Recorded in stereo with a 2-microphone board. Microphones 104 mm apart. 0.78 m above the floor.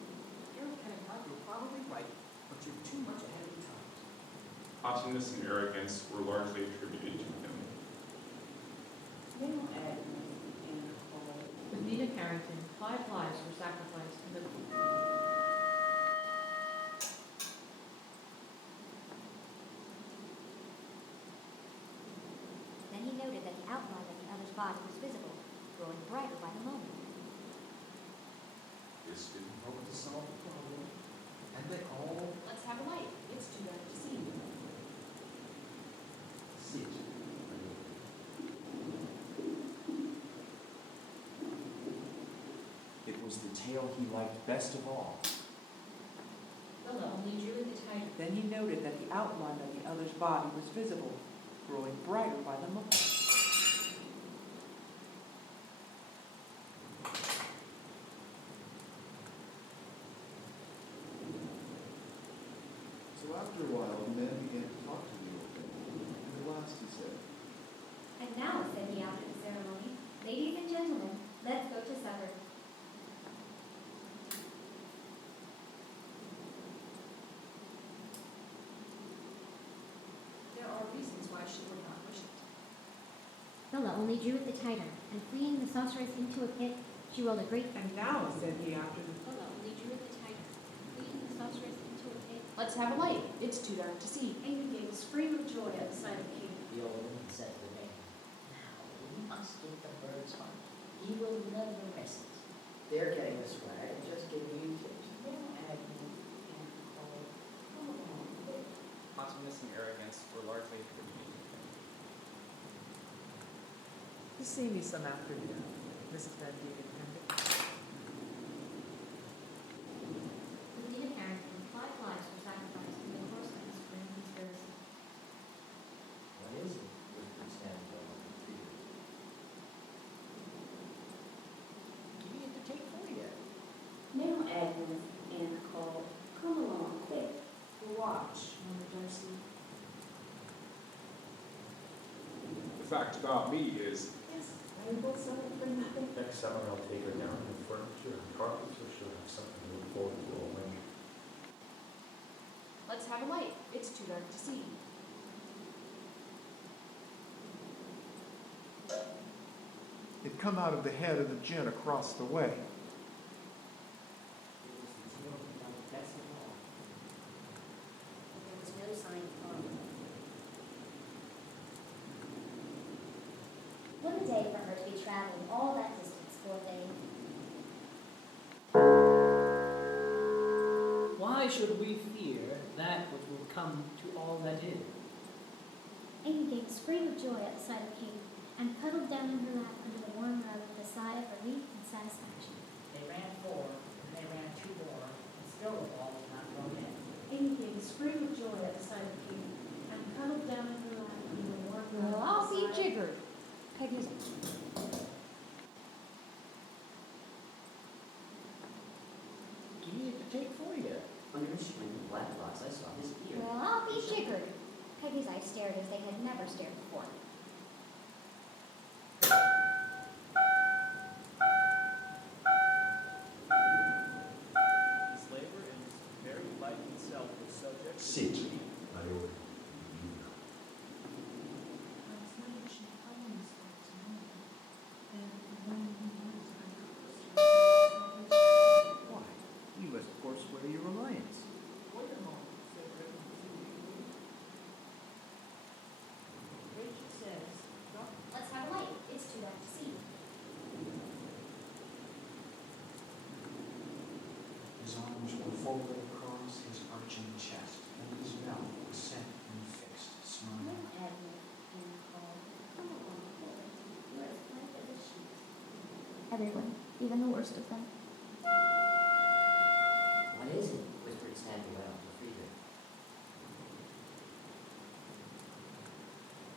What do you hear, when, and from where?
0.5 s a man speaking: 10° right (ahead or behind), 2 m; by 4.1 s 65° left (ahead or behind), 1.5 m
4.8 s a man speaking: 10° left (ahead or behind), 2.0 m
9.3 s a woman speaking: 50° left (ahead or behind), 3.5 m
11.7 s a woman speaking: 10° left (ahead or behind), 1.0 m
14.7 s a flute: 75° left (ahead or behind), 2.5 m
17.0 s a buzzer: 40° left (ahead or behind), 3.5 m
22.9 s a woman speaking: 5° left (ahead or behind), 0.7 m
29.0 s a man speaking: 40° right (ahead or behind), 1.8 m
32.5 s a woman speaking: 55° left (ahead or behind), 1.8 m
36.6 s a man speaking: 40° right (ahead or behind), 1.2 m
38.4 s boiling: 5° right (ahead or behind), 2.5 m
43.1 s a man speaking: 50° left (ahead or behind), 1.2 m
45.2 s breaking glass: 5° right (ahead or behind), 1.1 m
46.8 s a woman speaking: 75° left (ahead or behind), 3.5 m
48.2 s a woman speaking: 20° right (ahead or behind), 0.8 m
52.9 s dishes clattering: 65° right (ahead or behind), 1.8 m
57.0 s a pop: 10° right (ahead or behind), 3.5 m
63.2 s a man speaking: 50° left (ahead or behind), 0.8 m
68.2 s a woman speaking: 45° left (ahead or behind), 1.2 m
74.3 s a pop: 50° right (ahead or behind), 1.2 m
80.5 s a woman speaking: 65° left (ahead or behind), 1.6 m
83.7 s a woman speaking: 15° left (ahead or behind), 0.5 m
87.8 s a woman speaking: 25° left (ahead or behind), 1.4 m
89.2 s a woman speaking: 5° left (ahead or behind), 1.0 m
92.6 s a woman speaking: 40° right (ahead or behind), 0.8 m
94.4 s a woman speaking: 5° left (ahead or behind), 2 m
96.7 s a man speaking: 20° left (ahead or behind), 2.5 m
102.9 s a man speaking: 70° left (ahead or behind), 2.5 m
105.2 s a woman speaking: 15° right (ahead or behind), 3 m
109.2 s a man speaking: 40° right (ahead or behind), 0.9 m
114.4 s a woman speaking: 30° left (ahead or behind), 0.5 m
117.3 s a pop: 65° right (ahead or behind), 1.6 m
120.8 s a woman speaking: 30° left (ahead or behind), 1.7 m
126.3 s a man speaking: 70° left (ahead or behind), 3 m
132.2 s a man speaking: 5° right (ahead or behind), 0.7 m
134.1 s a woman speaking: 65° right (ahead or behind), 1.8 m
137.8 s a woman speaking: 25° right (ahead or behind), 3 m
142.8 s a man speaking: 35° left (ahead or behind), 1.1 m
144.3 s a woman speaking: 65° left (ahead or behind), 2.5 m
146.2 s a man speaking: 70° left (ahead or behind), 2 m
152.9 s a woman speaking: 30° left (ahead or behind), 1.1 m
158.9 s a cowbell: 5° left (ahead or behind), 1.1 m
160.2 s a man speaking: 25° left (ahead or behind), 0.5 m
164.6 s a man speaking: 30° left (ahead or behind), 1.7 m
168.3 s a woman speaking: centre (ahead or behind), 0.9 m
174.0 s a woman speaking: 55° right (ahead or behind), 1.3 m
178.7 s a piano: 25° right (ahead or behind), 1.0 m
181.2 s a man speaking: 55° left (ahead or behind), 1.0 m
186.2 s a woman speaking: 60° right (ahead or behind), 1.0 m
192.9 s a man speaking: 30° left (ahead or behind), 3.5 m
197.3 s a woman speaking: 65° left (ahead or behind), 2.5 m
201.9 s a woman speaking: 45° right (ahead or behind), 0.5 m
204.2 s writing: 50° right (ahead or behind), 1.7 m
209.8 s a man speaking: 10° right (ahead or behind), 0.7 m
211.3 s a man speaking: 25° right (ahead or behind), 2.5 m
213.3 s a woman speaking: 45° right (ahead or behind), 0.9 m
219.2 s a chime: 30° right (ahead or behind), 1.8 m
225.1 s a man speaking: 25° left (ahead or behind), 0.7 m
228.0 s a man speaking: 75° left (ahead or behind), 2.0 m
232.0 s a woman speaking: 5° right (ahead or behind), 3.5 m
237.4 s an alarm: 35° left (ahead or behind), 0.7 m
239.1 s a man speaking: 25° right (ahead or behind), 0.6 m
241.9 s a man speaking: 55° left (ahead or behind), 1.5 m
246.7 s a woman speaking: 60° left (ahead or behind), 1.5 m
248.3 s a woman speaking: 65° left (ahead or behind), 4 m
254.8 s a man speaking: 5° left (ahead or behind), 3.5 m
260.6 s a woman speaking: 40° right (ahead or behind), 1.2 m
266.3 s a woman speaking: 30° left (ahead or behind), 0.6 m
268.4 s a flute: 55° left (ahead or behind), 1.4 m
270.3 s a man speaking: 45° left (ahead or behind), 1.4 m